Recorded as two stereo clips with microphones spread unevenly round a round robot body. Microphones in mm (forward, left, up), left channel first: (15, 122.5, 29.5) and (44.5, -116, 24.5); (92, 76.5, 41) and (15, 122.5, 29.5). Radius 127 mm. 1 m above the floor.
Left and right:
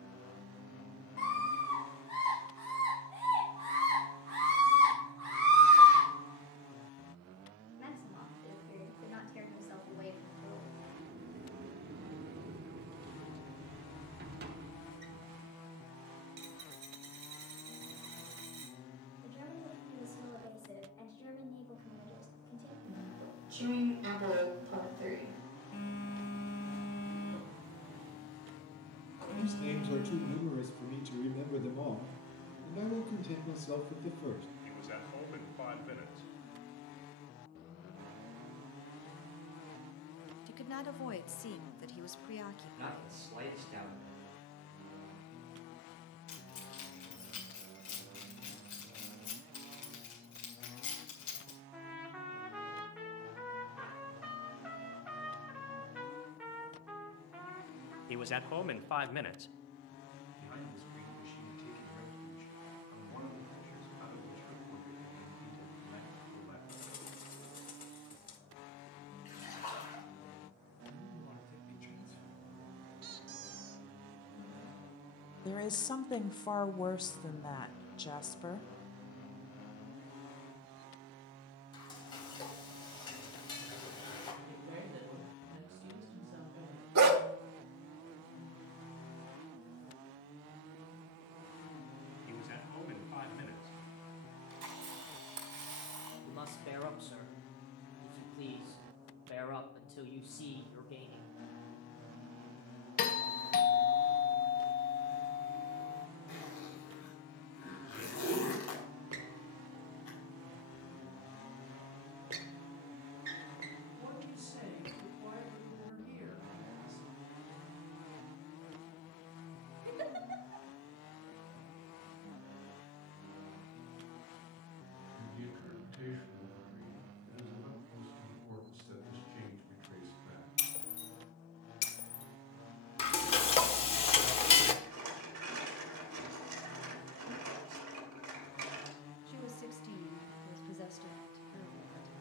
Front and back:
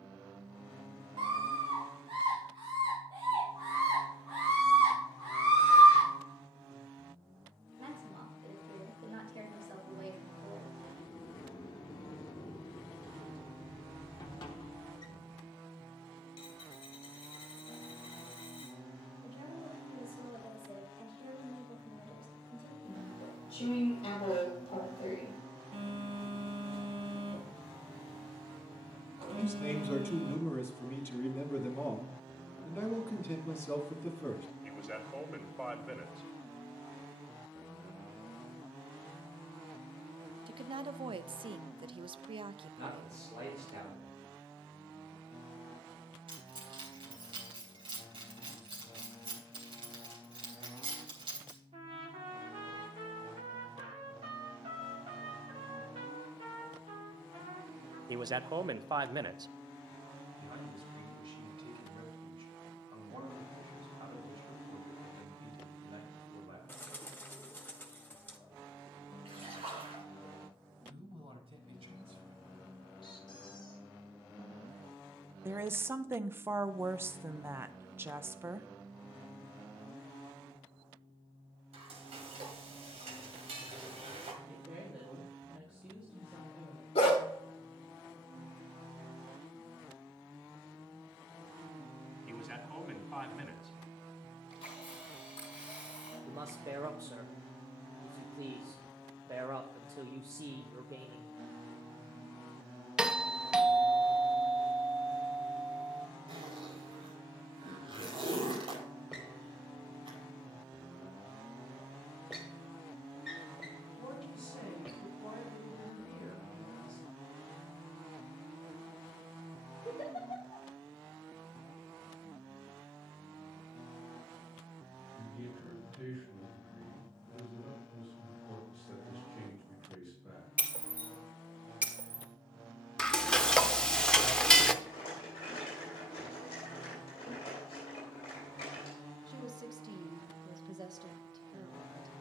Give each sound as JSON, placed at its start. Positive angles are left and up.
{"t": 1.2, "sound": "a scream", "azimuth_deg": 145, "distance_m": 3.0}
{"t": 7.8, "sound": "a woman speaking", "azimuth_deg": 155, "distance_m": 4.5}
{"t": 10.8, "sound": "a sliding door", "azimuth_deg": -45, "distance_m": 0.7}
{"t": 16.4, "sound": "a dropped coin", "azimuth_deg": -60, "distance_m": 2.0}
{"t": 19.2, "sound": "a woman speaking", "azimuth_deg": 175, "distance_m": 4.0}
{"t": 22.8, "sound": "chewing", "azimuth_deg": -55, "distance_m": 1.9}
{"t": 25.7, "sound": "a phone buzzing", "azimuth_deg": 160, "distance_m": 5.0}
{"t": 29.4, "sound": "a man speaking", "azimuth_deg": 40, "distance_m": 2.5}
{"t": 34.6, "sound": "a man speaking", "azimuth_deg": 65, "distance_m": 3.0}
{"t": 40.5, "sound": "a woman speaking", "azimuth_deg": 135, "distance_m": 0.6}
{"t": 42.8, "sound": "a man speaking", "azimuth_deg": -145, "distance_m": 4.0}
{"t": 46.3, "sound": "keys jangling", "azimuth_deg": 130, "distance_m": 3.5}
{"t": 51.7, "sound": "a trumpet", "azimuth_deg": -170, "distance_m": 1.6}
{"t": 58.1, "sound": "a man speaking", "azimuth_deg": 110, "distance_m": 0.6}
{"t": 60.4, "sound": "a man speaking", "azimuth_deg": 140, "distance_m": 4.5}
{"t": 66.7, "sound": "a bird", "azimuth_deg": 40, "distance_m": 2.0}
{"t": 69.2, "sound": "a splash", "azimuth_deg": 160, "distance_m": 2.5}
{"t": 70.9, "sound": "a man speaking", "azimuth_deg": 155, "distance_m": 5.0}
{"t": 73.0, "sound": "a squeak", "azimuth_deg": -75, "distance_m": 0.6}
{"t": 75.5, "sound": "a woman speaking", "azimuth_deg": 155, "distance_m": 0.6}
{"t": 81.7, "sound": "frying", "azimuth_deg": 170, "distance_m": 1.8}
{"t": 84.4, "sound": "a woman speaking", "azimuth_deg": -130, "distance_m": 1.4}
{"t": 87.0, "sound": "a dog barking", "azimuth_deg": -65, "distance_m": 1.4}
{"t": 92.2, "sound": "a man speaking", "azimuth_deg": 65, "distance_m": 4.0}
{"t": 94.5, "sound": "a camera shutter", "azimuth_deg": -90, "distance_m": 5.0}
{"t": 96.2, "sound": "a man speaking", "azimuth_deg": 100, "distance_m": 1.0}
{"t": 103.0, "sound": "a doorbell", "azimuth_deg": 85, "distance_m": 0.6}
{"t": 106.3, "sound": "a zipper", "azimuth_deg": 130, "distance_m": 5.5}
{"t": 109.1, "sound": "a squeak", "azimuth_deg": -115, "distance_m": 1.1}
{"t": 114.0, "sound": "a woman speaking", "azimuth_deg": -150, "distance_m": 5.5}
{"t": 119.8, "sound": "a giggle", "azimuth_deg": -100, "distance_m": 1.3}
{"t": 125.1, "sound": "a man speaking", "azimuth_deg": -120, "distance_m": 4.5}
{"t": 130.6, "sound": "breaking glass", "azimuth_deg": 75, "distance_m": 3.0}
{"t": 133.0, "sound": "frying", "azimuth_deg": 40, "distance_m": 0.8}
{"t": 134.8, "sound": "a rattle", "azimuth_deg": -80, "distance_m": 3.0}
{"t": 139.3, "sound": "a woman speaking", "azimuth_deg": 140, "distance_m": 1.1}